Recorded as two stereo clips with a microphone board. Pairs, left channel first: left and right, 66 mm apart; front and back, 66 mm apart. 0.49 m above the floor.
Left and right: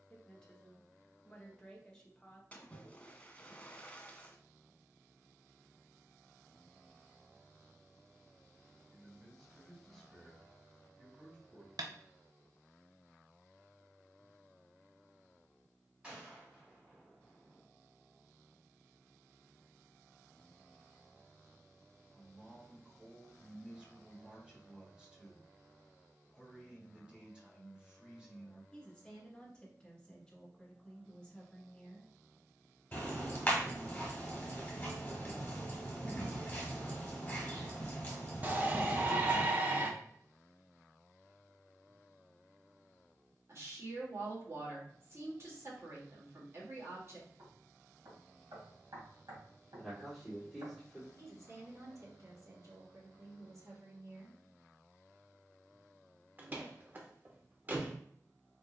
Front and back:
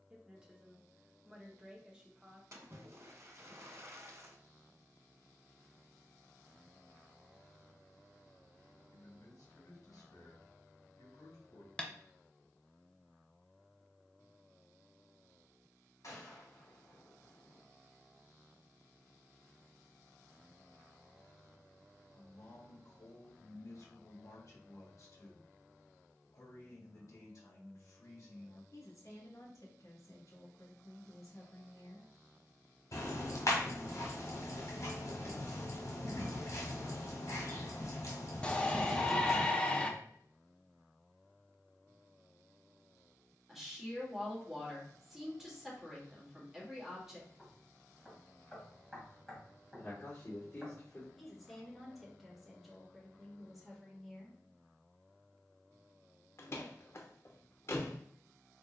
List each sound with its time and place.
0.1 s a woman speaking: 140° left, 0.7 m
2.5 s a splash: 150° left, 0.6 m
8.9 s a man speaking: 5° right, 2.5 m
11.8 s tapping: 75° right, 0.6 m
16.0 s a gunshot: 15° right, 2.5 m
22.1 s a man speaking: 15° right, 1.5 m
28.7 s a woman speaking: 15° left, 2.0 m
32.9 s ticking: 25° left, 1.3 m
38.4 s a shout: 60° right, 0.7 m
43.5 s a woman speaking: 100° right, 1.6 m
47.4 s knocking: 85° right, 2.0 m
49.8 s a man speaking: 5° right, 1.6 m
51.2 s a woman speaking: 90° right, 1.4 m
56.4 s a door slam: 35° right, 0.7 m